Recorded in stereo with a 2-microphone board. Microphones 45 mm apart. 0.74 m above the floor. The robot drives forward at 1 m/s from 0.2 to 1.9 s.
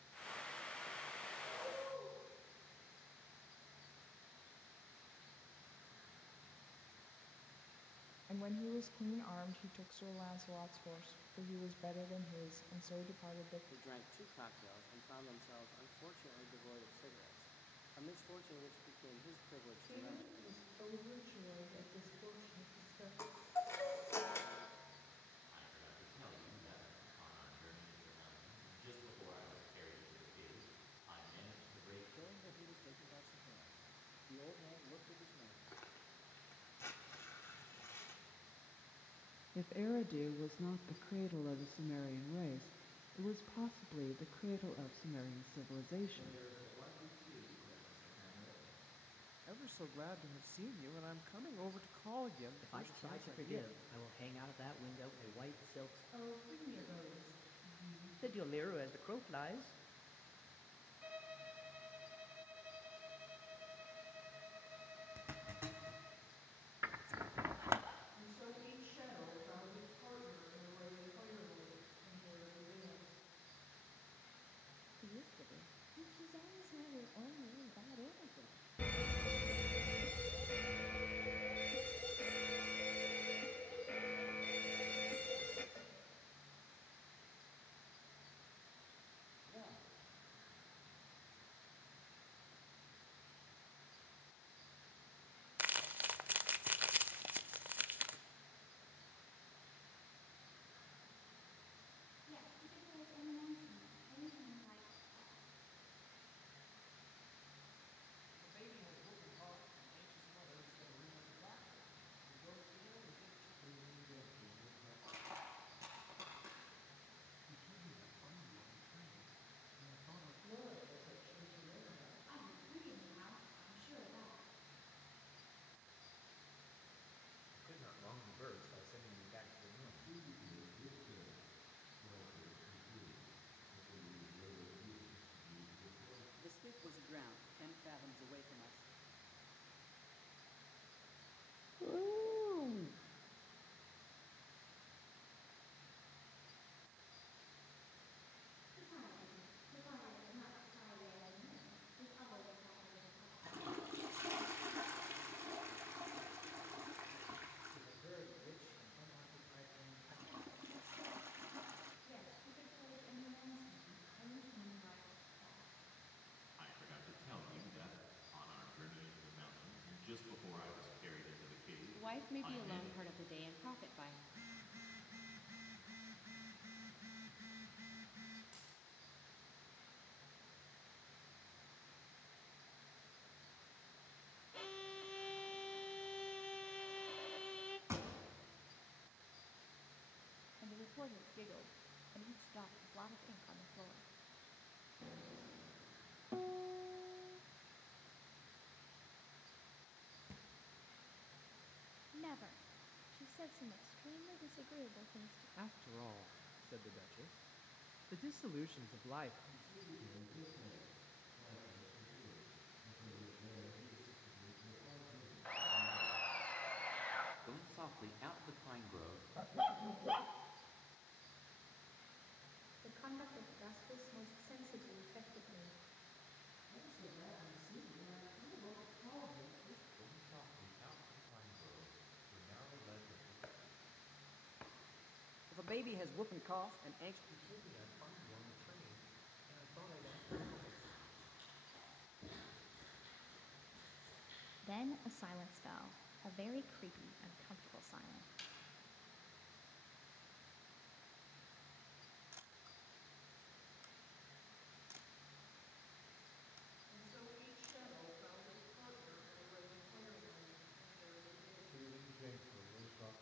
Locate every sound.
1.4 s a bird: 45° right (ahead or behind), 8.5 m; by 2.1 s 40° right (ahead or behind), 9 m
8.3 s a woman speaking: 20° left (ahead or behind), 0.8 m
13.7 s a man speaking: 50° left (ahead or behind), 1.2 m
19.9 s a woman speaking: 70° right (ahead or behind), 3.5 m
23.2 s a chime: 65° left (ahead or behind), 2 m
25.5 s a man speaking: 60° right (ahead or behind), 8 m
32.1 s a man speaking: 50° left (ahead or behind), 1.6 m
35.7 s tearing paper: 60° left (ahead or behind), 2 m
39.5 s a woman speaking: 30° left (ahead or behind), 0.7 m
46.1 s a man speaking: 25° right (ahead or behind), 7.5 m
49.5 s a man speaking: 55° right (ahead or behind), 0.6 m
52.6 s a man speaking: 30° left (ahead or behind), 1.1 m
56.1 s a woman speaking: 55° right (ahead or behind), 4 m
58.2 s a man speaking: 25° left (ahead or behind), 0.8 m
61.0 s a violin: 35° right (ahead or behind), 1.4 m
65.2 s a zipper: 55° right (ahead or behind), 1.8 m
66.8 s scissors: 70° right (ahead or behind), 0.8 m
68.2 s a woman speaking: 50° right (ahead or behind), 7 m
75.0 s a woman speaking: 10° right (ahead or behind), 1.1 m
78.8 s a fire alarm: 30° left (ahead or behind), 1.7 m
85.8 s a cowbell: 75° left (ahead or behind), 2 m
89.5 s a man speaking: 35° right (ahead or behind), 4 m
95.6 s crumpling: 35° right (ahead or behind), 0.5 m
102.3 s a woman speaking: 30° left (ahead or behind), 7 m
108.3 s a man speaking: 30° left (ahead or behind), 4 m
113.6 s a man speaking: 40° right (ahead or behind), 8 m
115.0 s crushing: 90° right, 8 m
117.5 s a man speaking: 35° right (ahead or behind), 5.5 m
120.4 s a woman speaking: 50° right (ahead or behind), 5 m
122.3 s a woman speaking: 15° right (ahead or behind), 9 m
127.5 s a man speaking: 25° left (ahead or behind), 3 m
129.8 s a man speaking: 35° right (ahead or behind), 6.5 m
136.4 s a man speaking: 60° right (ahead or behind), 1.6 m
141.8 s a cat meowing: 20° left (ahead or behind), 0.5 m
148.8 s a woman speaking: 40° left (ahead or behind), 8 m
153.4 s a toilet flushing: 65° right (ahead or behind), 2.0 m
157.7 s a man speaking: 35° left (ahead or behind), 4 m
160.1 s a toilet flushing: 60° right (ahead or behind), 0.8 m
162.1 s a woman speaking: 45° left (ahead or behind), 4.5 m
166.6 s a man speaking: 30° right (ahead or behind), 6 m
171.9 s a woman speaking: 10° left (ahead or behind), 1.8 m
174.3 s a phone buzzing: 65° right (ahead or behind), 0.9 m
178.5 s a dropped coin: 15° right (ahead or behind), 6.5 m
184.5 s a violin: 20° left (ahead or behind), 0.8 m
187.9 s a pop: 70° right (ahead or behind), 2.5 m
190.6 s a woman speaking: 40° left (ahead or behind), 1.1 m
195.0 s a drawer: 35° right (ahead or behind), 8 m
196.3 s a guitar: 60° right (ahead or behind), 0.6 m
200.3 s a thud: 55° right (ahead or behind), 1.3 m
202.1 s a woman speaking: 20° right (ahead or behind), 0.7 m
205.6 s a man speaking: 25° right (ahead or behind), 0.6 m
209.5 s a man speaking: 40° right (ahead or behind), 5 m
215.4 s laughter: 25° left (ahead or behind), 1.2 m
217.4 s a man speaking: 35° right (ahead or behind), 2 m
219.4 s a dog barking: 20° right (ahead or behind), 1.1 m
222.8 s a woman speaking: 55° right (ahead or behind), 3 m
226.7 s a man speaking: 70° left (ahead or behind), 6.5 m
230.0 s a man speaking: 30° right (ahead or behind), 4.5 m
233.4 s chopping: 25° left (ahead or behind), 2.0 m
235.5 s a man speaking: 50° right (ahead or behind), 0.8 m
237.3 s a man speaking: 45° right (ahead or behind), 3.5 m
240.0 s chewing: 40° right (ahead or behind), 10 m
244.6 s a woman speaking: 5° right (ahead or behind), 0.9 m
248.4 s a snare drum: 5° left (ahead or behind), 4.5 m
252.3 s a camera shutter: 50° right (ahead or behind), 0.6 m
256.9 s a woman speaking: 80° right, 7.5 m
261.7 s a man speaking: 20° right (ahead or behind), 3.5 m